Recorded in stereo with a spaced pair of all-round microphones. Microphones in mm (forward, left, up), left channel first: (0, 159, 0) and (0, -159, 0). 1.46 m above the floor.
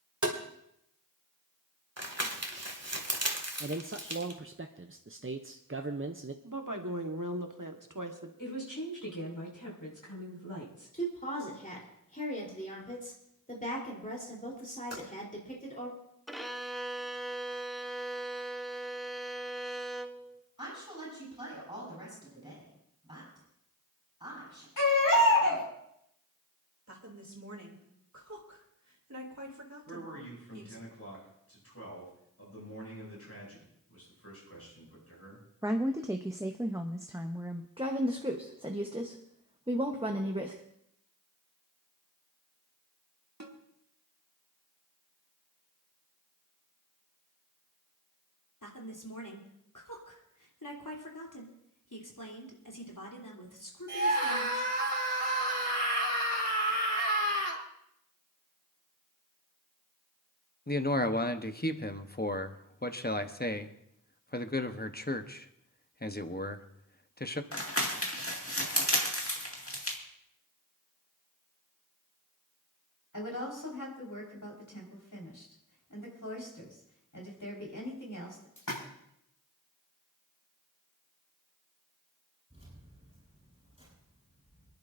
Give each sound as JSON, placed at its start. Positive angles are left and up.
{"t": 0.2, "sound": "tapping", "side_deg": -65, "distance_m": 2.0}
{"t": 2.0, "sound": "crumpling", "side_deg": -50, "distance_m": 1.7}
{"t": 3.6, "sound": "a man speaking", "side_deg": -40, "distance_m": 0.6}
{"t": 6.4, "sound": "a woman speaking", "side_deg": -75, "distance_m": 1.4}
{"t": 8.4, "sound": "a woman speaking", "side_deg": 85, "distance_m": 5.5}
{"t": 10.9, "sound": "a woman speaking", "side_deg": 25, "distance_m": 3.5}
{"t": 14.9, "sound": "typing on a keyboard", "side_deg": 50, "distance_m": 4.5}
{"t": 16.3, "sound": "a violin", "side_deg": 0, "distance_m": 0.9}
{"t": 20.6, "sound": "a woman speaking", "side_deg": -15, "distance_m": 10.0}
{"t": 24.8, "sound": "a baby crying", "side_deg": 75, "distance_m": 4.5}
{"t": 26.9, "sound": "a woman speaking", "side_deg": -60, "distance_m": 3.0}
{"t": 29.9, "sound": "a man speaking", "side_deg": 50, "distance_m": 8.5}
{"t": 35.6, "sound": "a woman speaking", "side_deg": -10, "distance_m": 0.7}
{"t": 37.8, "sound": "a woman speaking", "side_deg": -15, "distance_m": 1.0}
{"t": 43.4, "sound": "a snare drum", "side_deg": -60, "distance_m": 1.8}
{"t": 48.6, "sound": "a woman speaking", "side_deg": 75, "distance_m": 3.0}
{"t": 53.9, "sound": "a scream", "side_deg": -30, "distance_m": 3.5}
{"t": 60.7, "sound": "a man speaking", "side_deg": 30, "distance_m": 0.9}
{"t": 67.5, "sound": "crumpling", "side_deg": 45, "distance_m": 2.0}
{"t": 73.1, "sound": "a woman speaking", "side_deg": 70, "distance_m": 4.5}
{"t": 78.6, "sound": "a splash", "side_deg": 70, "distance_m": 5.0}
{"t": 82.5, "sound": "keys jangling", "side_deg": -15, "distance_m": 9.0}